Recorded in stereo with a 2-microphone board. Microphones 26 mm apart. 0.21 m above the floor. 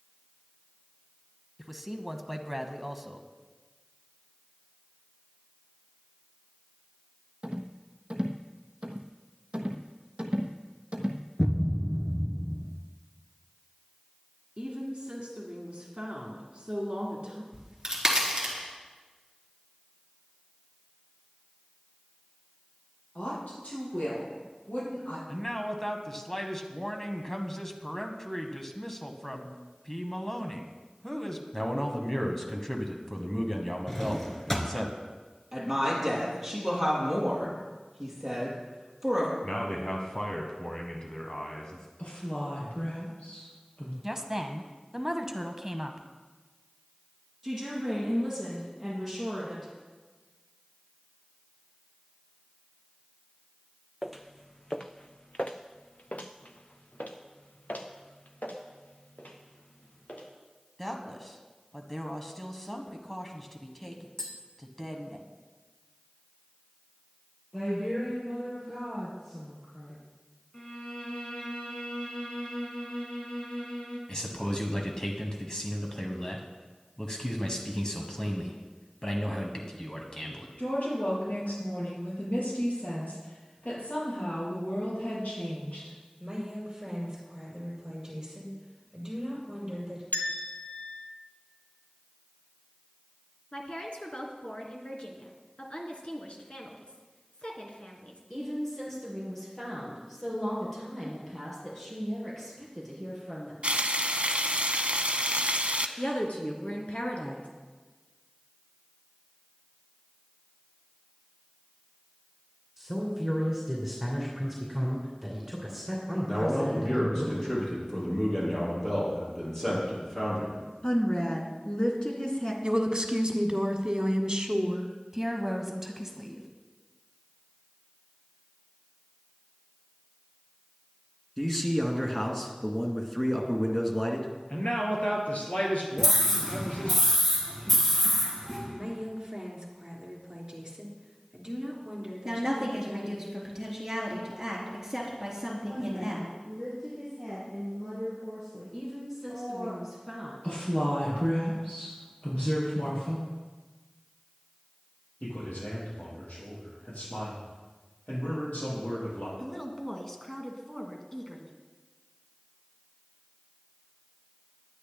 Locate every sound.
1.6 s a man speaking: 5° right (ahead or behind), 1.1 m
7.4 s a rattle: 40° right (ahead or behind), 1.3 m
11.4 s a thud: 5° right (ahead or behind), 1.3 m
14.6 s a woman speaking: 30° right (ahead or behind), 2 m
17.5 s a crack: 15° right (ahead or behind), 3.5 m
23.1 s a woman speaking: 70° left (ahead or behind), 6.5 m
25.3 s a man speaking: 15° left (ahead or behind), 1.4 m
31.5 s a man speaking: 20° left (ahead or behind), 1.7 m
33.9 s a drawer: 20° left (ahead or behind), 2 m
35.5 s a woman speaking: 5° right (ahead or behind), 6.5 m
39.4 s a man speaking: 35° left (ahead or behind), 1.5 m
42.0 s a woman speaking: 55° left (ahead or behind), 5 m
44.0 s a woman speaking: 15° right (ahead or behind), 1.0 m
47.4 s a woman speaking: 5° left (ahead or behind), 7.5 m
54.0 s footsteps: centre (ahead or behind), 1.0 m; by 60.3 s 85° left, 3.5 m
60.8 s a woman speaking: 10° left (ahead or behind), 1.6 m
64.2 s tapping: 25° left (ahead or behind), 3.5 m
67.5 s a woman speaking: 15° left (ahead or behind), 5 m
70.5 s a violin: 50° left (ahead or behind), 2 m
74.1 s a man speaking: 30° left (ahead or behind), 1.4 m
80.6 s a woman speaking: 75° left (ahead or behind), 5.5 m
86.2 s a woman speaking: 15° right (ahead or behind), 7 m
90.1 s a bell: 75° left (ahead or behind), 1.0 m
93.5 s a woman speaking: 45° left (ahead or behind), 2.5 m
98.3 s a woman speaking: 15° left (ahead or behind), 5 m
103.6 s frying: 50° right (ahead or behind), 0.6 m
106.0 s a woman speaking: 55° left (ahead or behind), 2.5 m
112.8 s a man speaking: centre (ahead or behind), 2.5 m
116.3 s a man speaking: 25° left (ahead or behind), 6.5 m
120.8 s a woman speaking: 35° left (ahead or behind), 2.5 m
122.6 s a woman speaking: 40° right (ahead or behind), 1.4 m
125.1 s a woman speaking: 10° right (ahead or behind), 1.6 m
131.4 s a man speaking: 15° left (ahead or behind), 2 m
134.5 s a man speaking: 70° left (ahead or behind), 3.5 m
136.0 s a scream: 10° left (ahead or behind), 6 m
138.7 s a woman speaking: 20° right (ahead or behind), 3.5 m
142.2 s a woman speaking: 15° right (ahead or behind), 4 m
145.7 s a woman speaking: 5° left (ahead or behind), 5 m
148.7 s a woman speaking: centre (ahead or behind), 2 m
150.4 s a woman speaking: 55° left (ahead or behind), 5.5 m
155.2 s a man speaking: 80° left, 7.5 m
159.4 s a woman speaking: 15° left (ahead or behind), 2 m